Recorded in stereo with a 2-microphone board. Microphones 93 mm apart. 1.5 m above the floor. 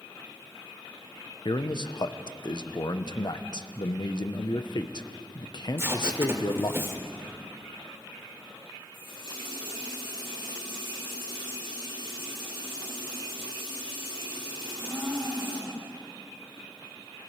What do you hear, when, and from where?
1.4 s a man speaking: 50° left (ahead or behind), 0.8 m
5.8 s tape being pulled: 25° right (ahead or behind), 2 m
8.9 s a running tap: 65° left (ahead or behind), 4 m
14.6 s a blender: centre (ahead or behind), 6 m